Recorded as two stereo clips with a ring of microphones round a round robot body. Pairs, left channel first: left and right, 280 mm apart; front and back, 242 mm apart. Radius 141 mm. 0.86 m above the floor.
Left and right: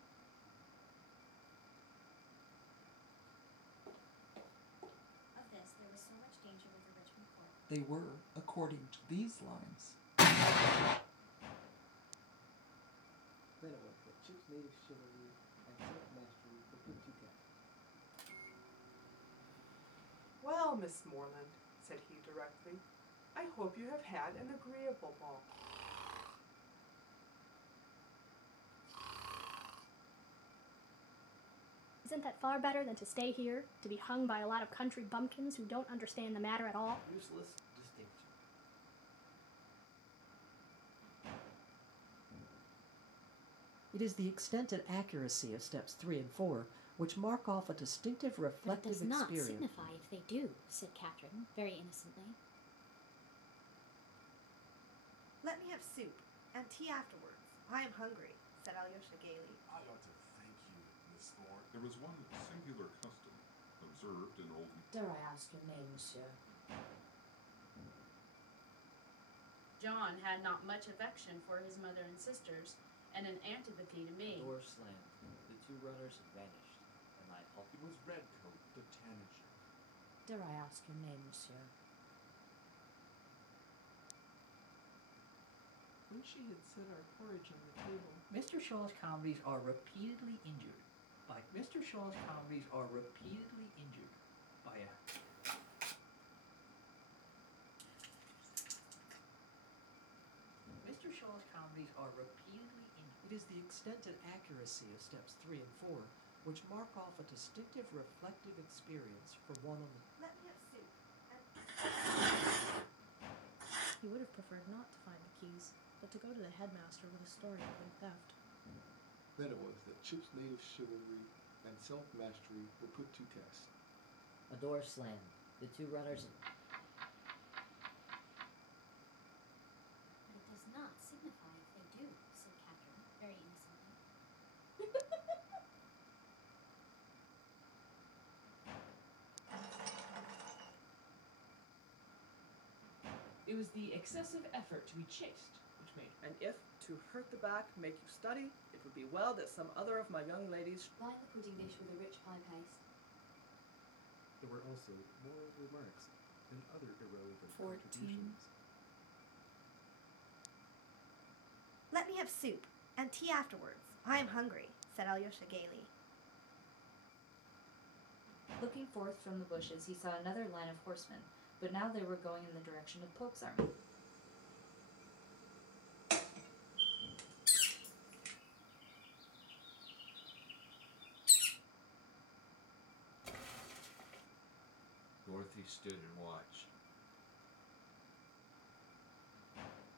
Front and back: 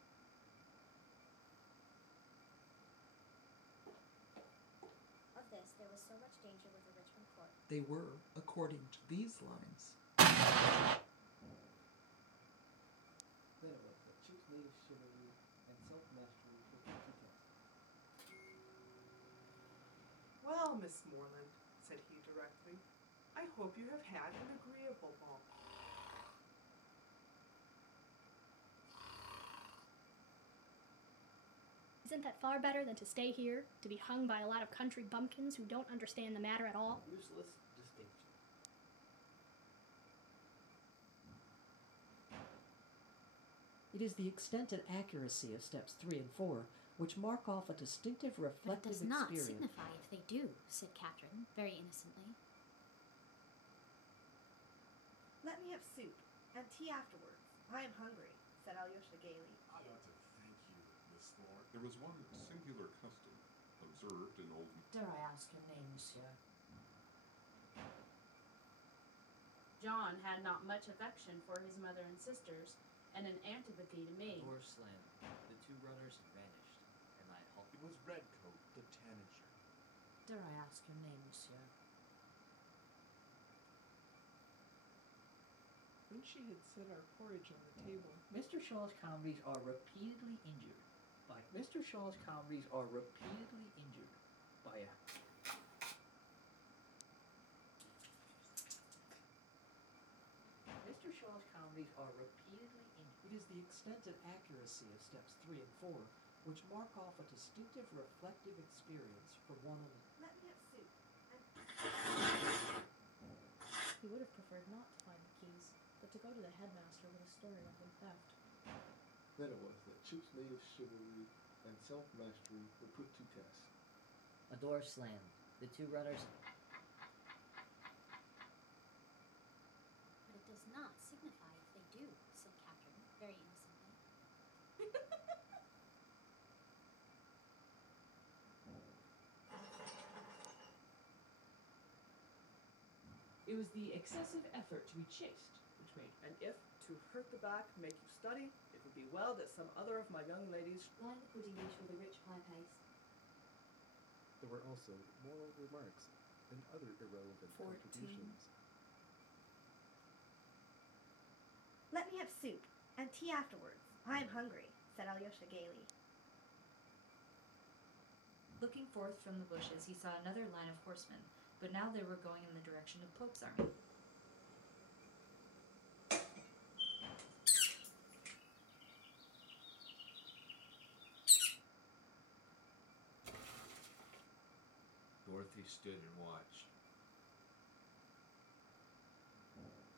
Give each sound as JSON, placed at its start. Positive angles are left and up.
{"t": 3.9, "sound": "footsteps", "azimuth_deg": -125, "distance_m": 2.0}
{"t": 5.3, "sound": "a woman speaking", "azimuth_deg": 80, "distance_m": 1.6}
{"t": 7.7, "sound": "a woman speaking", "azimuth_deg": 25, "distance_m": 1.0}
{"t": 10.2, "sound": "an explosion", "azimuth_deg": 145, "distance_m": 0.7}
{"t": 13.6, "sound": "a man speaking", "azimuth_deg": 175, "distance_m": 1.0}
{"t": 18.1, "sound": "a microwave", "azimuth_deg": -75, "distance_m": 1.1}
{"t": 20.4, "sound": "a woman speaking", "azimuth_deg": 180, "distance_m": 1.5}
{"t": 25.5, "sound": "snoring", "azimuth_deg": -50, "distance_m": 0.8}
{"t": 32.0, "sound": "a woman speaking", "azimuth_deg": 165, "distance_m": 0.5}
{"t": 37.0, "sound": "a man speaking", "azimuth_deg": -85, "distance_m": 3.0}
{"t": 43.9, "sound": "a man speaking", "azimuth_deg": -35, "distance_m": 0.6}
{"t": 48.6, "sound": "a woman speaking", "azimuth_deg": 20, "distance_m": 0.7}
{"t": 55.4, "sound": "a woman speaking", "azimuth_deg": -110, "distance_m": 1.1}
{"t": 59.7, "sound": "a man speaking", "azimuth_deg": -110, "distance_m": 4.0}
{"t": 61.7, "sound": "a man speaking", "azimuth_deg": 135, "distance_m": 1.3}
{"t": 64.9, "sound": "a woman speaking", "azimuth_deg": -155, "distance_m": 1.6}
{"t": 69.8, "sound": "a woman speaking", "azimuth_deg": -100, "distance_m": 3.5}
{"t": 74.2, "sound": "a man speaking", "azimuth_deg": 150, "distance_m": 1.3}
{"t": 77.7, "sound": "a man speaking", "azimuth_deg": 100, "distance_m": 1.0}
{"t": 80.3, "sound": "a woman speaking", "azimuth_deg": -150, "distance_m": 0.7}
{"t": 86.1, "sound": "a woman speaking", "azimuth_deg": 125, "distance_m": 1.2}
{"t": 88.3, "sound": "a man speaking", "azimuth_deg": -105, "distance_m": 1.4}
{"t": 91.5, "sound": "a man speaking", "azimuth_deg": 75, "distance_m": 1.3}
{"t": 95.1, "sound": "chopping", "azimuth_deg": -140, "distance_m": 0.9}
{"t": 97.8, "sound": "crushing", "azimuth_deg": -90, "distance_m": 4.0}
{"t": 100.8, "sound": "a man speaking", "azimuth_deg": -90, "distance_m": 3.0}
{"t": 103.2, "sound": "a man speaking", "azimuth_deg": -105, "distance_m": 1.3}
{"t": 110.2, "sound": "a woman speaking", "azimuth_deg": -125, "distance_m": 3.0}
{"t": 111.5, "sound": "tearing paper", "azimuth_deg": -90, "distance_m": 3.5}
{"t": 114.0, "sound": "a woman speaking", "azimuth_deg": -115, "distance_m": 0.6}
{"t": 119.4, "sound": "a man speaking", "azimuth_deg": -70, "distance_m": 1.1}
{"t": 124.5, "sound": "a man speaking", "azimuth_deg": 150, "distance_m": 0.7}
{"t": 126.4, "sound": "ticking", "azimuth_deg": -75, "distance_m": 0.6}
{"t": 130.3, "sound": "a woman speaking", "azimuth_deg": 90, "distance_m": 1.5}
{"t": 134.8, "sound": "a giggle", "azimuth_deg": 165, "distance_m": 0.7}
{"t": 139.5, "sound": "a rattle", "azimuth_deg": -95, "distance_m": 0.9}
{"t": 143.5, "sound": "a woman speaking", "azimuth_deg": -100, "distance_m": 3.5}
{"t": 146.2, "sound": "a woman speaking", "azimuth_deg": -45, "distance_m": 0.8}
{"t": 151.0, "sound": "a woman speaking", "azimuth_deg": -95, "distance_m": 2.5}
{"t": 154.4, "sound": "a man speaking", "azimuth_deg": 110, "distance_m": 0.9}
{"t": 157.5, "sound": "a woman speaking", "azimuth_deg": -85, "distance_m": 2.0}
{"t": 161.9, "sound": "a woman speaking", "azimuth_deg": -85, "distance_m": 0.7}
{"t": 168.6, "sound": "a woman speaking", "azimuth_deg": 165, "distance_m": 1.5}
{"t": 173.6, "sound": "a crack", "azimuth_deg": -125, "distance_m": 1.2}
{"t": 177.5, "sound": "a bird", "azimuth_deg": 30, "distance_m": 0.9}
{"t": 183.2, "sound": "an explosion", "azimuth_deg": 180, "distance_m": 1.7}
{"t": 185.3, "sound": "a man speaking", "azimuth_deg": 35, "distance_m": 1.0}